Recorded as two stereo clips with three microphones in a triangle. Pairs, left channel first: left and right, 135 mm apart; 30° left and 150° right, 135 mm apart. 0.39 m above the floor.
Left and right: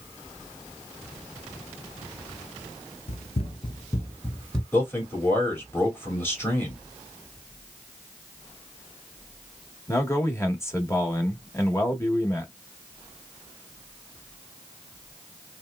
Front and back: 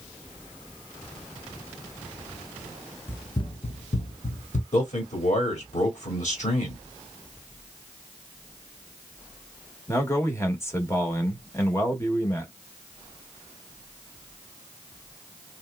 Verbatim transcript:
They'll think the wires broke from the strain. Now go we hence, said Balin, and well be we met.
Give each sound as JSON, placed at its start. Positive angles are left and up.
{"t": 3.1, "sound": "running footsteps", "azimuth_deg": 100, "distance_m": 0.5}
{"t": 4.7, "sound": "a man speaking", "azimuth_deg": 20, "distance_m": 2.0}
{"t": 9.9, "sound": "a man speaking", "azimuth_deg": 60, "distance_m": 0.8}